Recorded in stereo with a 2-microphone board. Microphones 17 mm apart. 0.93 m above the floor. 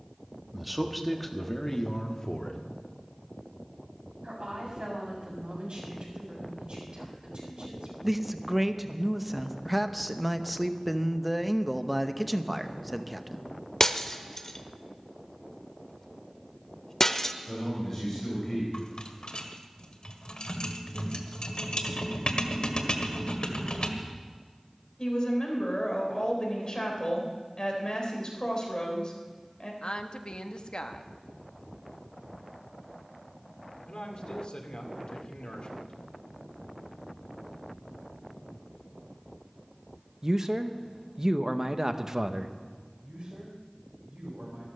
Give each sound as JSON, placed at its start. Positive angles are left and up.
{"t": 0.5, "sound": "a man speaking", "side_deg": -15, "distance_m": 1.5}
{"t": 4.2, "sound": "a woman speaking", "side_deg": -80, "distance_m": 7.0}
{"t": 8.0, "sound": "a man speaking", "side_deg": -5, "distance_m": 0.8}
{"t": 9.7, "sound": "a man speaking", "side_deg": 0, "distance_m": 0.7}
{"t": 13.8, "sound": "breaking glass", "side_deg": 35, "distance_m": 0.7}
{"t": 17.4, "sound": "a man speaking", "side_deg": 20, "distance_m": 4.5}
{"t": 18.7, "sound": "a rattle", "side_deg": 70, "distance_m": 1.6}
{"t": 25.0, "sound": "a woman speaking", "side_deg": 45, "distance_m": 4.0}
{"t": 29.8, "sound": "a woman speaking", "side_deg": 60, "distance_m": 1.1}
{"t": 33.9, "sound": "a man speaking", "side_deg": 75, "distance_m": 2.0}
{"t": 40.2, "sound": "a man speaking", "side_deg": -30, "distance_m": 0.8}
{"t": 43.0, "sound": "a man speaking", "side_deg": -85, "distance_m": 3.0}